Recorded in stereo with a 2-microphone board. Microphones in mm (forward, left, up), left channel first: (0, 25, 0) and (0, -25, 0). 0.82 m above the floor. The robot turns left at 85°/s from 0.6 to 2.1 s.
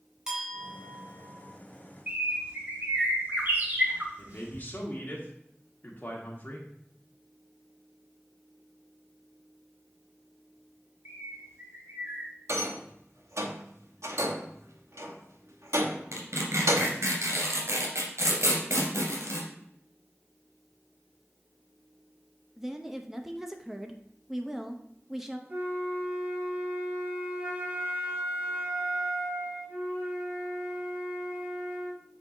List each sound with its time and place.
0.3 s a clink: 10° right, 2.5 m; by 1.4 s 80° right, 2.5 m
2.1 s a bird: 35° right (ahead or behind), 2.5 m
4.2 s a man speaking: 35° left (ahead or behind), 1.8 m
11.1 s a bird: 60° right (ahead or behind), 1.2 m
12.5 s a rattle: 70° right (ahead or behind), 0.9 m
16.1 s tearing paper: 75° right (ahead or behind), 2.5 m
22.6 s a woman speaking: 5° right (ahead or behind), 0.6 m
25.5 s a flute: 35° right (ahead or behind), 2.5 m